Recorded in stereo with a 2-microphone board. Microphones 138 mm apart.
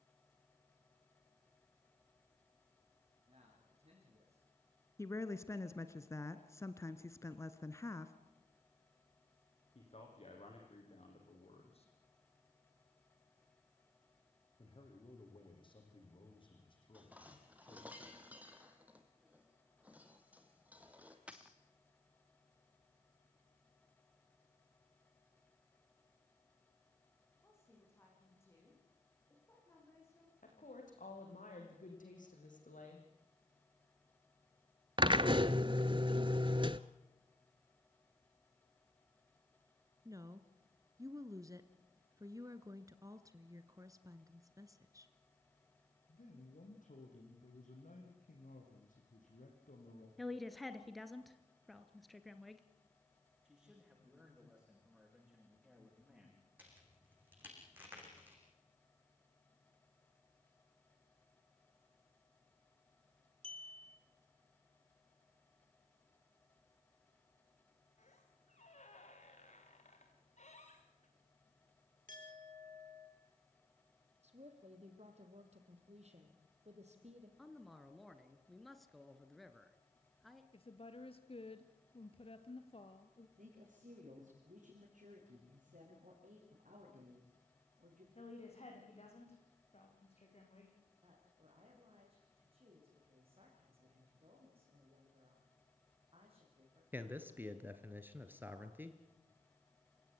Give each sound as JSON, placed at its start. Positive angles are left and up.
{"t": 3.3, "sound": "a man speaking", "side_deg": -50, "distance_m": 6.5}
{"t": 5.0, "sound": "a woman speaking", "side_deg": 20, "distance_m": 1.1}
{"t": 9.8, "sound": "a man speaking", "side_deg": 45, "distance_m": 6.5}
{"t": 14.6, "sound": "a man speaking", "side_deg": 40, "distance_m": 6.0}
{"t": 16.9, "sound": "dishes clattering", "side_deg": -10, "distance_m": 2.5}
{"t": 21.3, "sound": "a dropped coin", "side_deg": -10, "distance_m": 1.9}
{"t": 27.4, "sound": "a woman speaking", "side_deg": 20, "distance_m": 7.0}
{"t": 30.4, "sound": "a woman speaking", "side_deg": 70, "distance_m": 6.0}
{"t": 35.0, "sound": "a drill", "side_deg": -35, "distance_m": 0.7}
{"t": 40.0, "sound": "a woman speaking", "side_deg": -25, "distance_m": 1.1}
{"t": 46.1, "sound": "a man speaking", "side_deg": 75, "distance_m": 4.5}
{"t": 50.2, "sound": "a woman speaking", "side_deg": 0, "distance_m": 1.5}
{"t": 53.4, "sound": "a man speaking", "side_deg": -5, "distance_m": 9.5}
{"t": 56.6, "sound": "a crack", "side_deg": -15, "distance_m": 7.5}
{"t": 63.4, "sound": "a clink", "side_deg": -45, "distance_m": 1.3}
{"t": 68.0, "sound": "a squeak", "side_deg": 60, "distance_m": 4.5}
{"t": 72.1, "sound": "a clink", "side_deg": -75, "distance_m": 4.0}
{"t": 74.2, "sound": "a woman speaking", "side_deg": -55, "distance_m": 3.5}
{"t": 77.4, "sound": "a man speaking", "side_deg": 0, "distance_m": 1.6}
{"t": 80.5, "sound": "a woman speaking", "side_deg": 45, "distance_m": 1.9}
{"t": 83.4, "sound": "a woman speaking", "side_deg": -70, "distance_m": 7.5}
{"t": 88.2, "sound": "a woman speaking", "side_deg": 50, "distance_m": 7.5}
{"t": 91.0, "sound": "a woman speaking", "side_deg": -45, "distance_m": 6.5}
{"t": 96.9, "sound": "a man speaking", "side_deg": -15, "distance_m": 1.9}